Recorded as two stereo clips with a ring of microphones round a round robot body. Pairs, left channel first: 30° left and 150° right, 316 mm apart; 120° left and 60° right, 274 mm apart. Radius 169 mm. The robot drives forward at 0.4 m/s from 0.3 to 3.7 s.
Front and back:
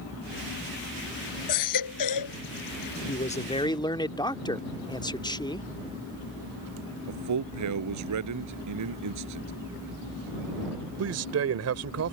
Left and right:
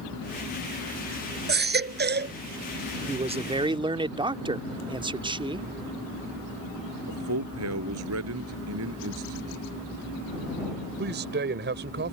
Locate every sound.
1.5 s a baby crying: 5° right
3.1 s a man speaking: 15° right; by 5.7 s 20° right
7.1 s a man speaking: 110° right
11.0 s a man speaking: 110° right